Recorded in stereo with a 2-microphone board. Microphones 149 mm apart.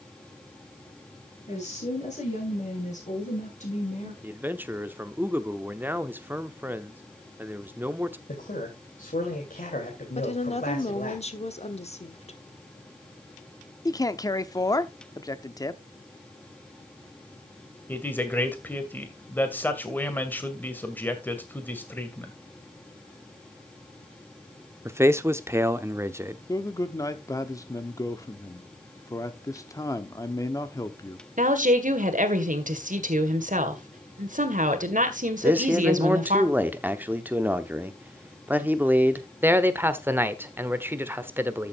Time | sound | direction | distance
1.5 | a woman speaking | 50° left (ahead or behind) | 8 m
4.2 | a man speaking | 15° right (ahead or behind) | 0.9 m
8.3 | a man speaking | 65° left (ahead or behind) | 3 m
10.2 | a woman speaking | 45° left (ahead or behind) | 1.2 m
13.8 | a man speaking | 25° left (ahead or behind) | 0.7 m
17.9 | a woman speaking | 10° left (ahead or behind) | 2 m
24.9 | a man speaking | 20° right (ahead or behind) | 0.8 m
26.5 | a man speaking | 20° left (ahead or behind) | 1.0 m
31.4 | a woman speaking | 65° right (ahead or behind) | 1.9 m
35.4 | a man speaking | 10° right (ahead or behind) | 1.1 m
39.4 | a man speaking | 15° right (ahead or behind) | 1.1 m